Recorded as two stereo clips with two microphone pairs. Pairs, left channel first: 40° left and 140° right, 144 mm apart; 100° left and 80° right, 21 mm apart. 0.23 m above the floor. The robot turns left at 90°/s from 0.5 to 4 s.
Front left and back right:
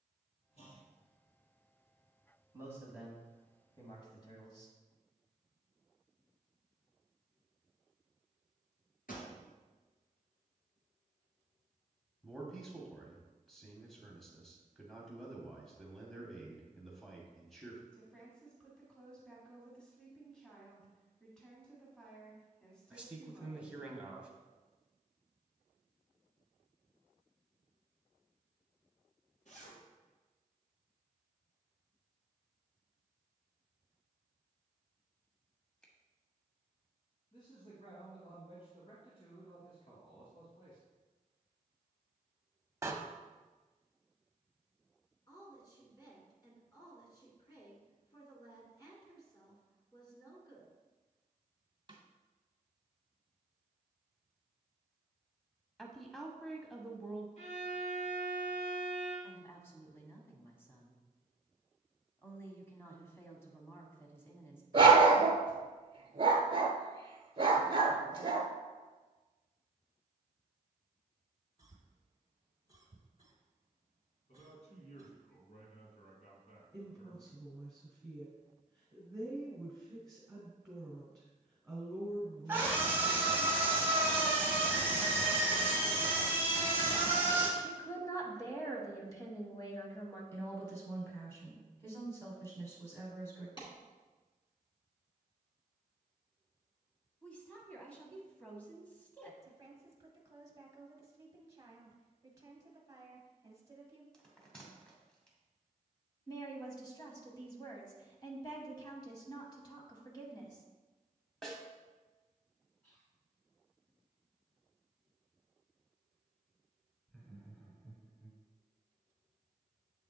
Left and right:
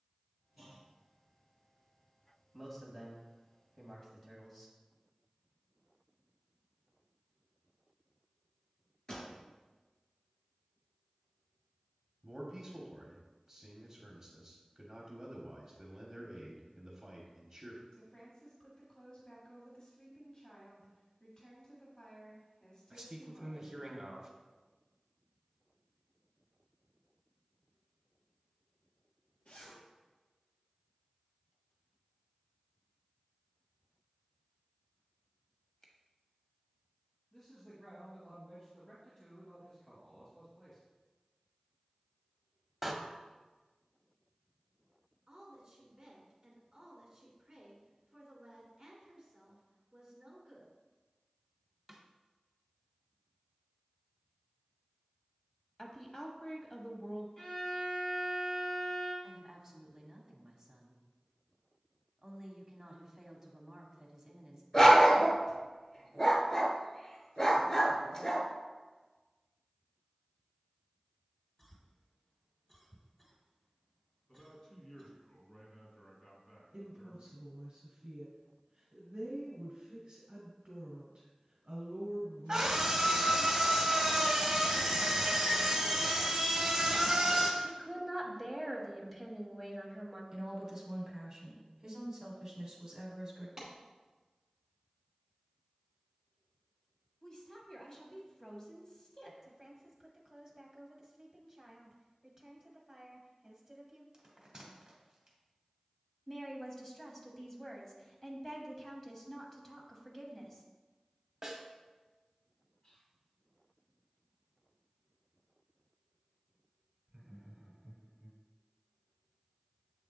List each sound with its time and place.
0.6 s a clunk: straight ahead, 2.5 m; by 0.9 s 30° right, 2.5 m
2.5 s a man speaking: 175° left, 1.4 m; by 4.7 s 45° left, 1.4 m
9.1 s a pop: 40° left, 1.9 m
12.2 s a man speaking: 35° right, 1.0 m
17.9 s a woman speaking: 120° left, 1.4 m
22.9 s a man speaking: 65° right, 1.0 m
29.4 s a zipper: 70° left, 1.7 m
35.8 s a finger snap: 115° left, 1.1 m
37.3 s a man speaking: 25° left, 1.5 m
42.8 s a door slam: 155° right, 0.7 m
45.3 s a woman speaking: 15° right, 2 m
51.9 s a snare drum: 150° right, 0.9 m
55.8 s a woman speaking: 125° left, 1.0 m
57.4 s a violin: 45° left, 1.9 m
59.2 s a woman speaking: 20° right, 1.2 m
64.7 s a dog barking: 170° left, 1.0 m
71.6 s a cough: 165° left, 1.4 m
74.3 s a man speaking: 40° left, 2 m
76.7 s a woman speaking: 40° right, 1.4 m
82.5 s a scream: 80° right, 1.3 m
87.6 s a woman speaking: 20° left, 1.0 m
90.3 s a woman speaking: 20° right, 1.8 m
93.6 s a clap: 10° right, 2 m
97.2 s a woman speaking: 110° left, 1.3 m
99.4 s a woman speaking: 110° right, 1.1 m
104.1 s a bell: 35° right, 1.5 m
106.3 s a woman speaking: 40° left, 1.1 m
111.4 s a snare drum: 35° right, 1.2 m
112.8 s whispering: 105° left, 1.5 m
117.1 s laughter: 40° right, 2.5 m